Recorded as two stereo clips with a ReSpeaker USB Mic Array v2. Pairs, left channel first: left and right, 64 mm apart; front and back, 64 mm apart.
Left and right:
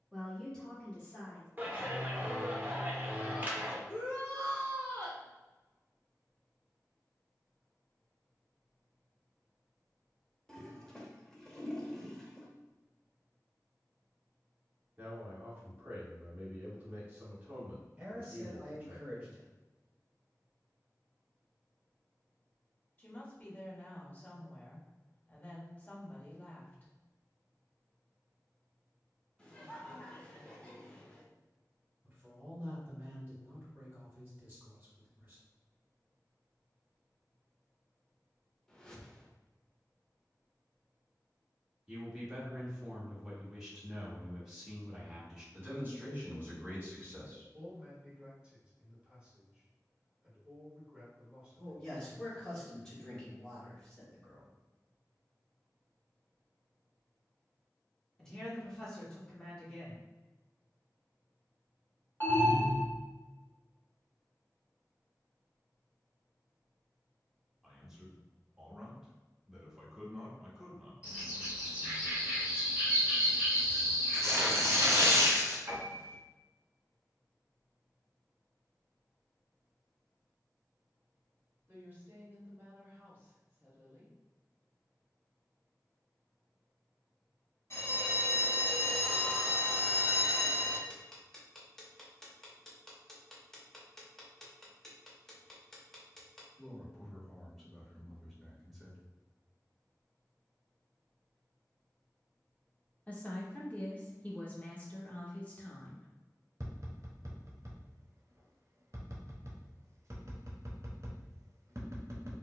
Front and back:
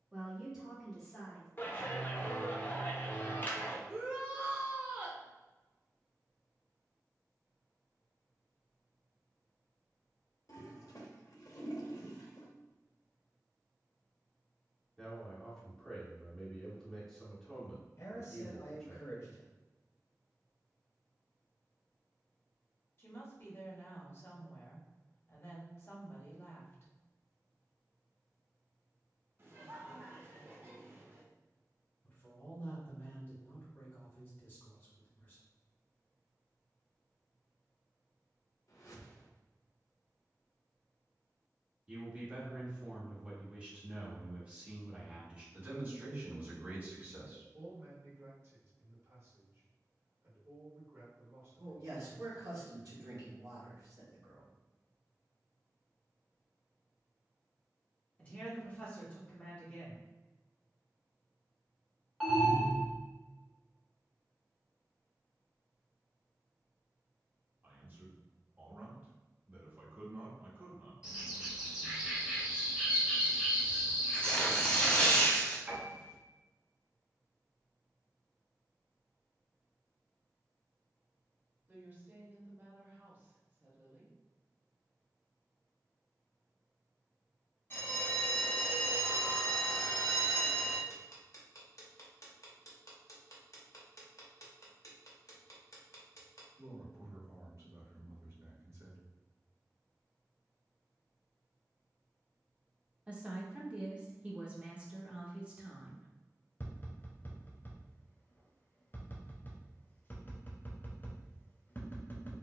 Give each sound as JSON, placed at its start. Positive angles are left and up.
{"t": 0.1, "sound": "a woman speaking", "azimuth_deg": -170, "distance_m": 1.1}
{"t": 1.6, "sound": "a clap", "azimuth_deg": -40, "distance_m": 0.6}
{"t": 3.9, "sound": "a shout", "azimuth_deg": 115, "distance_m": 0.9}
{"t": 10.5, "sound": "a toilet flushing", "azimuth_deg": 10, "distance_m": 0.6}
{"t": 15.0, "sound": "a man speaking", "azimuth_deg": -90, "distance_m": 1.0}
{"t": 18.0, "sound": "a man speaking", "azimuth_deg": -10, "distance_m": 1.1}
{"t": 23.0, "sound": "a woman speaking", "azimuth_deg": 35, "distance_m": 1.2}
{"t": 29.4, "sound": "laughter", "azimuth_deg": 155, "distance_m": 0.9}
{"t": 32.0, "sound": "a man speaking", "azimuth_deg": -30, "distance_m": 1.3}
{"t": 38.7, "sound": "a whoosh", "azimuth_deg": 15, "distance_m": 0.6}
{"t": 41.9, "sound": "a man speaking", "azimuth_deg": -155, "distance_m": 0.8}
{"t": 45.5, "sound": "a man speaking", "azimuth_deg": -135, "distance_m": 1.8}
{"t": 47.5, "sound": "a man speaking", "azimuth_deg": -160, "distance_m": 1.4}
{"t": 51.6, "sound": "a man speaking", "azimuth_deg": 165, "distance_m": 1.6}
{"t": 58.2, "sound": "a man speaking", "azimuth_deg": 25, "distance_m": 1.1}
{"t": 62.2, "sound": "an alarm", "azimuth_deg": 85, "distance_m": 1.6}
{"t": 67.6, "sound": "a man speaking", "azimuth_deg": -165, "distance_m": 0.9}
{"t": 71.0, "sound": "a bird", "azimuth_deg": -130, "distance_m": 1.3}
{"t": 74.1, "sound": "tearing paper", "azimuth_deg": -70, "distance_m": 0.9}
{"t": 75.7, "sound": "a piano", "azimuth_deg": -130, "distance_m": 1.6}
{"t": 81.7, "sound": "a woman speaking", "azimuth_deg": -135, "distance_m": 1.9}
{"t": 87.7, "sound": "a bell", "azimuth_deg": 50, "distance_m": 0.9}
{"t": 90.9, "sound": "ticking", "azimuth_deg": 10, "distance_m": 0.7}
{"t": 96.6, "sound": "a man speaking", "azimuth_deg": -175, "distance_m": 1.5}
{"t": 103.1, "sound": "a woman speaking", "azimuth_deg": 130, "distance_m": 0.8}
{"t": 106.6, "sound": "tapping", "azimuth_deg": -55, "distance_m": 0.7}